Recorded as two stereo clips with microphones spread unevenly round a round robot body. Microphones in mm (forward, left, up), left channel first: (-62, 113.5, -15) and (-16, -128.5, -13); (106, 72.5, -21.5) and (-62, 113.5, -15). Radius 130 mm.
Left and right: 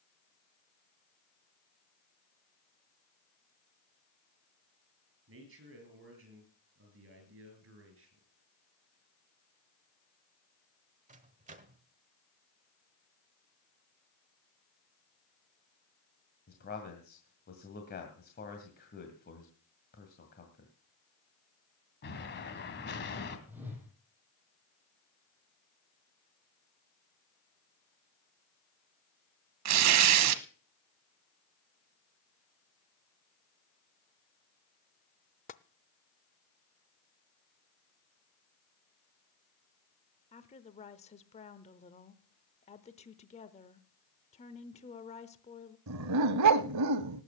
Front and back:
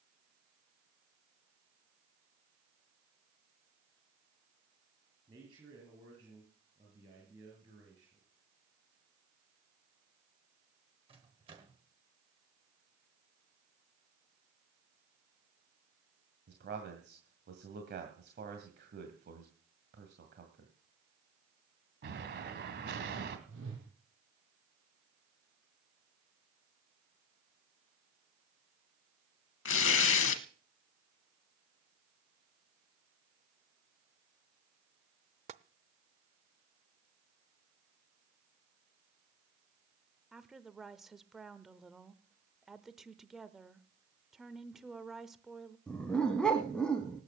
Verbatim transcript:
Nature and origin of the idea of duration. His province was to look out as far as he could for his personal comfort. After the rice has browned a little, add the two together, turn into a rice boil.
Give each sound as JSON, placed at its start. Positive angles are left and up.
{"t": 5.3, "sound": "a man speaking", "azimuth_deg": -120, "distance_m": 6.5}
{"t": 11.1, "sound": "a microwave", "azimuth_deg": -130, "distance_m": 1.2}
{"t": 16.5, "sound": "a man speaking", "azimuth_deg": 150, "distance_m": 2.0}
{"t": 22.0, "sound": "an explosion", "azimuth_deg": 145, "distance_m": 2.5}
{"t": 23.5, "sound": "a whoosh", "azimuth_deg": -165, "distance_m": 6.0}
{"t": 29.6, "sound": "tearing paper", "azimuth_deg": -45, "distance_m": 0.7}
{"t": 35.5, "sound": "tapping", "azimuth_deg": 145, "distance_m": 0.5}
{"t": 40.3, "sound": "a woman speaking", "azimuth_deg": 75, "distance_m": 0.8}
{"t": 45.9, "sound": "a dog barking", "azimuth_deg": -100, "distance_m": 0.8}